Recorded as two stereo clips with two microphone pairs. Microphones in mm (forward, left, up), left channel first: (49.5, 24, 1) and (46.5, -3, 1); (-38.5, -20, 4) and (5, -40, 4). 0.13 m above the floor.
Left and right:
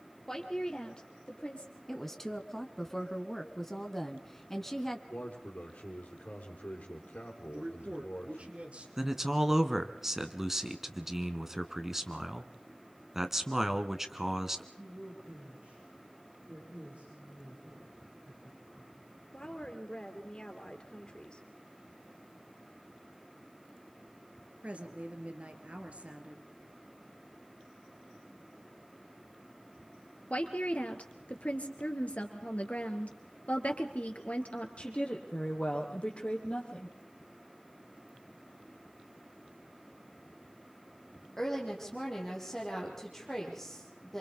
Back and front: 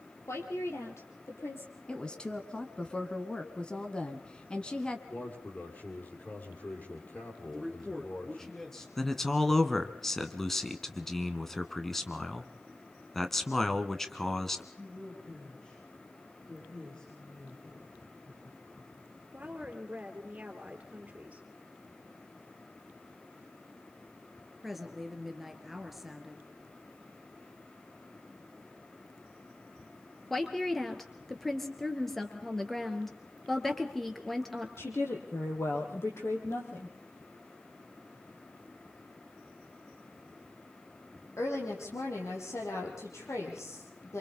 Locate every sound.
0.3 s a woman speaking: 155° left, 4 m; by 1.8 s 130° left, 5 m
1.9 s a woman speaking: 135° left, 1.6 m
5.1 s a man speaking: 105° left, 5 m
7.5 s a man speaking: 125° right, 3 m
9.0 s a man speaking: 135° right, 1.4 m
14.8 s a woman speaking: 135° right, 7.5 m
19.3 s a woman speaking: 30° left, 3.5 m
24.6 s a woman speaking: 110° right, 2 m
30.3 s a woman speaking: 70° left, 3 m
34.8 s a woman speaking: 130° left, 5 m
41.4 s a woman speaking: 160° left, 6.5 m